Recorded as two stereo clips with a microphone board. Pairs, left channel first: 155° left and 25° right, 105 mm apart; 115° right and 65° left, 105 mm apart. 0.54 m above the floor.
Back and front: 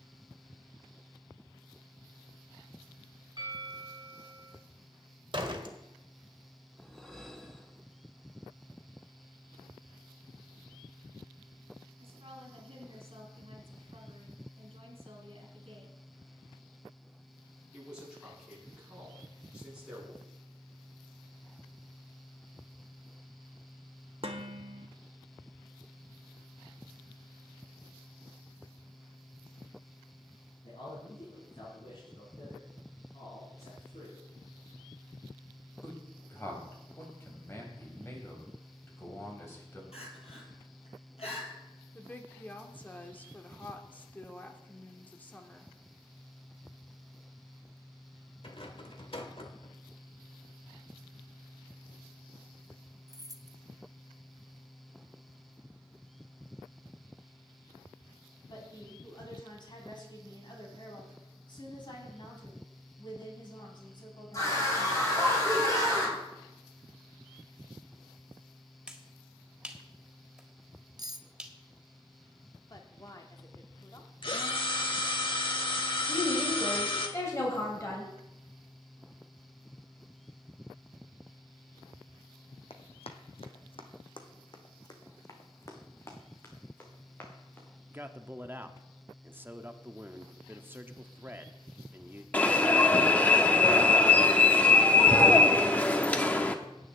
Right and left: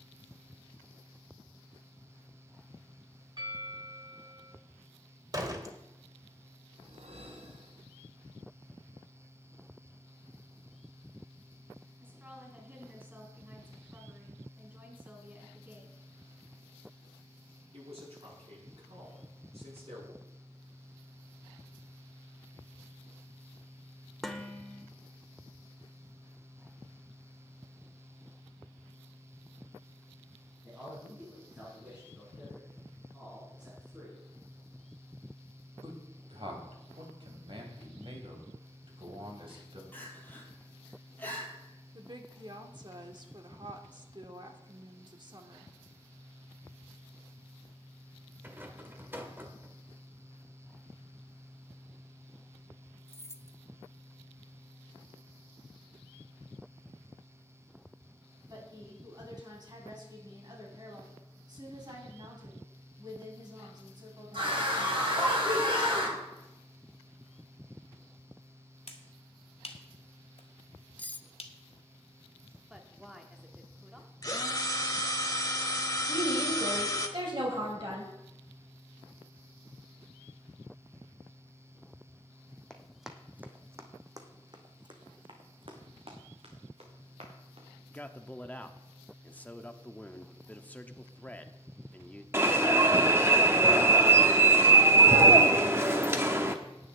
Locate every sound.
3.4 s a bell: 25° left, 4 m
5.3 s a door slam: 15° left, 1.3 m
6.8 s a whoosh: 70° left, 1.7 m
12.0 s a woman speaking: straight ahead, 4 m
17.7 s a man speaking: 60° left, 6 m
24.2 s dishes clattering: 25° right, 1.0 m
30.6 s a man speaking: 145° left, 5 m
35.8 s a man speaking: 95° left, 3.5 m
39.9 s crying: 175° left, 2.5 m
41.9 s a woman speaking: 90° left, 1.4 m
48.4 s a rattle: 135° left, 1.3 m
53.1 s keys jangling: 60° right, 0.6 m
58.5 s a woman speaking: 115° left, 4 m
64.3 s a scream: 100° left, 3.5 m
68.9 s a finger snap: 105° right, 1.5 m
71.0 s cutlery clinking: 45° right, 0.6 m
72.7 s a woman speaking: 150° left, 1.2 m
74.2 s a drill: 165° right, 1.1 m
76.1 s a woman speaking: 100° left, 3 m
82.7 s running footsteps: 165° left, 1.3 m; by 87.7 s 85° left, 3.5 m
87.9 s a man speaking: 60° right, 0.7 m
92.3 s an alarm: 100° left, 1.0 m